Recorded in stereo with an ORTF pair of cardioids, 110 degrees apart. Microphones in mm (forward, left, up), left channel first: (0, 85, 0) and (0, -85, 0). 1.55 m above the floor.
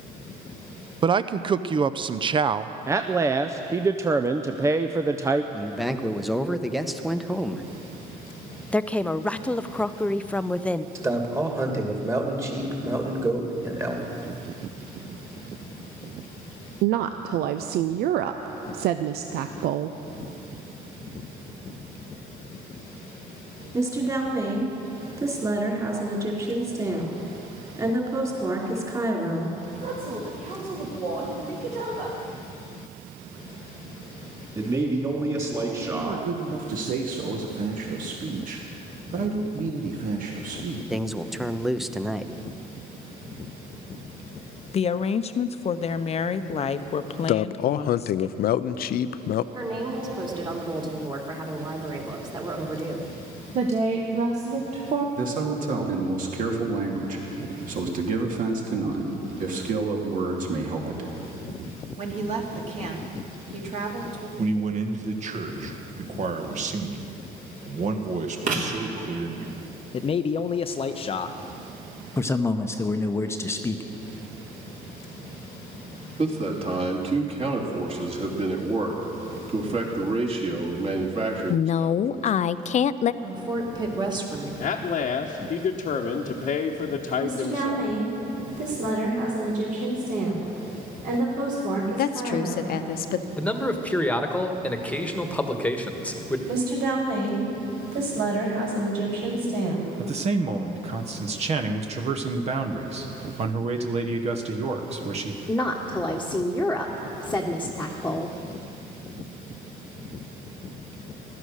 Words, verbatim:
But I can cook you up some chow. At last, he determined to pay for the Titan. When the banquet was over, the guests went home. There came a rattle of crockery from within. Stop all hunting of mountain sheep, mountain goat, and elk. Not till I've seen Europe, said Miss Stackpole. Mister Dalmain, this letter has an Egyptian stamp, and the postmark is Cairo. It may be only a slight shock. Good enough to say so as a fashion of speech, but I don't mean to be fashion of speech. Things will turn loose tonight. The arrangements for their married life were planned. Stop all hunting of mountain sheep, mountain. Her name was posted on the bulletin board for having library books that were overdue. The day thus looked for. This I will tell in the most careful language, so as to give offense to none, if skill of words may help it. When he left the camp, he traveled. When he went into the church, the choir was singing. One voice was so clear. It may be only a slight shock. For some moments, there were no words to speak. Since that time, two counterforces have been at work to affect the ratio of manufacturing. No, I can't let Fort Pitt west from me. At last, he determined to pay for the Titan himself. This letter has an Egyptian stamp, and the postmark. That's true, said Athos, but the number of periodical and occasional publications would. Mister Dalmain, this letter has an Egyptian stamp. At the same moment, Constance Channing was traversing the boundaries, on her way to Lady Augusta York's, where she... Not till I've seen Europe, said Miss Stackpole.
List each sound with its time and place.
1.0 s a man speaking: 30° right, 0.7 m
2.9 s a man speaking: 15° right, 0.6 m
5.5 s a man speaking: straight ahead, 0.9 m
8.7 s a woman speaking: 10° left, 0.6 m
10.9 s a man speaking: 15° right, 2.5 m
16.8 s a woman speaking: 70° right, 0.6 m
23.7 s a woman speaking: 20° right, 4 m
29.8 s a woman speaking: 55° right, 3.5 m
34.5 s a man speaking: 20° right, 4 m
35.9 s a man speaking: 55° right, 1.6 m
40.9 s a man speaking: straight ahead, 0.8 m
44.7 s a woman speaking: 40° left, 0.8 m
47.3 s a man speaking: 60° left, 0.6 m
49.5 s a woman speaking: 25° right, 3.5 m
53.5 s a woman speaking: 40° right, 1.5 m
55.2 s a man speaking: 50° right, 2.5 m
62.0 s a woman speaking: 40° right, 3 m
64.4 s a man speaking: 45° right, 1.8 m
68.5 s writing: 50° right, 4.5 m
69.9 s a man speaking: 35° left, 0.6 m
72.2 s a man speaking: 15° left, 0.9 m
76.2 s a man speaking: 35° right, 3 m
81.5 s a woman speaking: 45° left, 0.5 m
83.2 s a woman speaking: 25° right, 2.5 m
84.6 s a man speaking: 50° left, 1.1 m
87.2 s a woman speaking: 55° right, 4.5 m
92.0 s a woman speaking: 65° left, 1.0 m
93.4 s a man speaking: 10° left, 1.6 m
96.5 s a woman speaking: 70° right, 6 m
100.0 s a man speaking: 40° right, 1.3 m
105.5 s a woman speaking: 10° left, 1.4 m